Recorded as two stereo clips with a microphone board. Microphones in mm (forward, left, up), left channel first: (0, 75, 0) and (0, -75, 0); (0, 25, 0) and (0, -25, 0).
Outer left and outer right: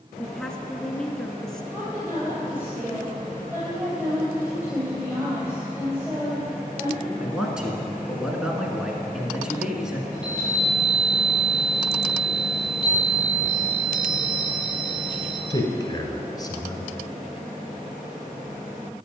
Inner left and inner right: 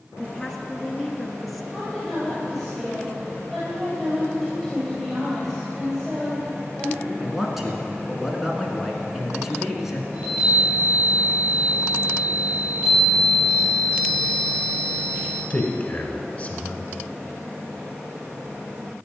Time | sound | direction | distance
0.2 | a woman speaking | 5° left (ahead or behind) | 1.4 m
1.7 | a woman speaking | 10° right (ahead or behind) | 3 m
7.2 | a man speaking | 5° right (ahead or behind) | 1.7 m
10.1 | a chime | 40° right (ahead or behind) | 4.5 m
15.5 | a man speaking | 25° left (ahead or behind) | 1.5 m